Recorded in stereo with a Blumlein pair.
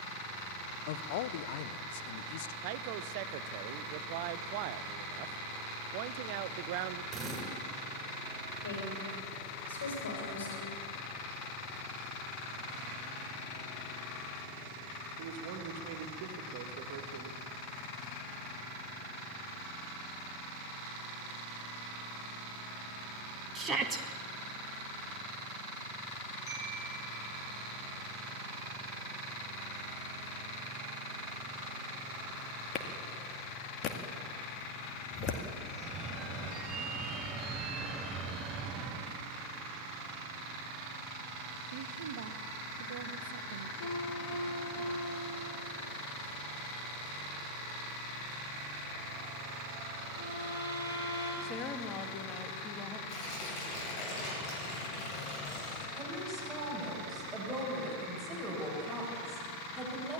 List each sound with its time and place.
0.9 s a man speaking: 50° left, 0.8 m
2.6 s a man speaking: 45° right, 0.7 m
7.1 s a drill: 20° right, 6 m
8.6 s a woman speaking: 65° left, 7 m
15.2 s a man speaking: 45° right, 2.5 m
23.6 s a shout: 15° right, 1.0 m
26.5 s a chime: 15° left, 5.5 m
32.8 s a clap: 35° left, 2 m
35.7 s a phone ringing: 30° right, 5 m
41.7 s a woman speaking: 60° right, 1.0 m
43.8 s a piano: 45° left, 7.5 m
50.1 s a violin: 65° left, 10 m
51.4 s a woman speaking: 20° left, 2.5 m
53.1 s tearing paper: 35° left, 9.5 m
56.0 s a woman speaking: straight ahead, 7.5 m